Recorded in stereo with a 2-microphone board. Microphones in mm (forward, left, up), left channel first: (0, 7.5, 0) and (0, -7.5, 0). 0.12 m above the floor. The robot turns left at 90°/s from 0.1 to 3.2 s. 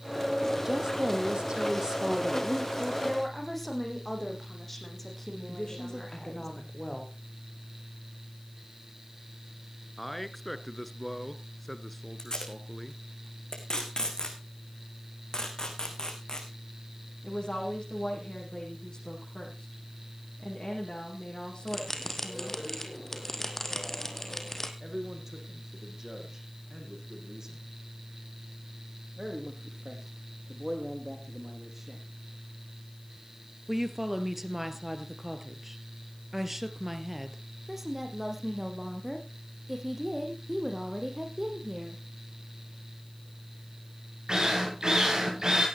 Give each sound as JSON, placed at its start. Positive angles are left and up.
{"t": 0.7, "sound": "a woman speaking", "azimuth_deg": -30, "distance_m": 4.5}
{"t": 3.0, "sound": "a woman speaking", "side_deg": 30, "distance_m": 6.0}
{"t": 5.5, "sound": "a woman speaking", "side_deg": 45, "distance_m": 6.5}
{"t": 10.0, "sound": "a man speaking", "side_deg": 10, "distance_m": 1.3}
{"t": 12.2, "sound": "tape being pulled", "side_deg": 50, "distance_m": 4.5}
{"t": 17.2, "sound": "a woman speaking", "side_deg": 65, "distance_m": 7.5}
{"t": 21.7, "sound": "a bell", "side_deg": 25, "distance_m": 2.5}
{"t": 24.8, "sound": "a man speaking", "side_deg": -40, "distance_m": 6.0}
{"t": 29.2, "sound": "a man speaking", "side_deg": -25, "distance_m": 5.5}
{"t": 33.7, "sound": "a woman speaking", "side_deg": -15, "distance_m": 2.0}
{"t": 37.7, "sound": "a woman speaking", "side_deg": -15, "distance_m": 4.5}
{"t": 44.3, "sound": "a drill", "side_deg": -40, "distance_m": 9.5}